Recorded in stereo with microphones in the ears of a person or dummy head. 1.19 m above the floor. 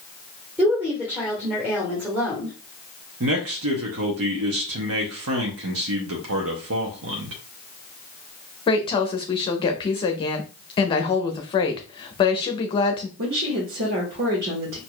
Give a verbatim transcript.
Who will leave the child and her ailments alone? Next difficulty is to make Frank conceive the part of Falkland. Fate tells us we shall get pizza again, and I hold with a freight, but I should be glad to... When she had set our porridge on the table,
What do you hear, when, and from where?
0.6 s a woman speaking: 10° right (ahead or behind), 1.4 m
3.2 s a man speaking: 70° right (ahead or behind), 0.8 m
8.7 s a woman speaking: 25° left (ahead or behind), 0.7 m
13.2 s a woman speaking: 55° right (ahead or behind), 1.3 m